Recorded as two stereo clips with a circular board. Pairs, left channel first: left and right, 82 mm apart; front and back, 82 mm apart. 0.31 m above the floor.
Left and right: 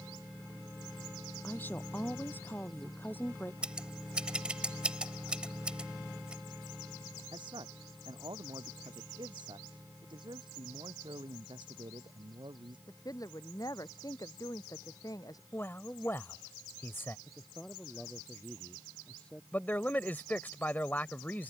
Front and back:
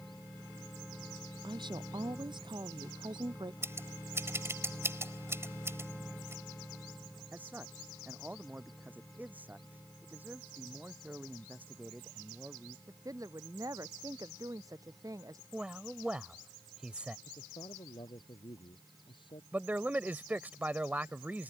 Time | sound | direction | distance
1.4 | a woman speaking | 155° left | ?
3.6 | scissors | 160° right | ?
7.3 | a man speaking | 110° right | ?
12.9 | a woman speaking | 135° left | ?
15.5 | a man speaking | 115° left | ?
17.3 | a man speaking | 15° left | ?
19.5 | a man speaking | 135° left | ?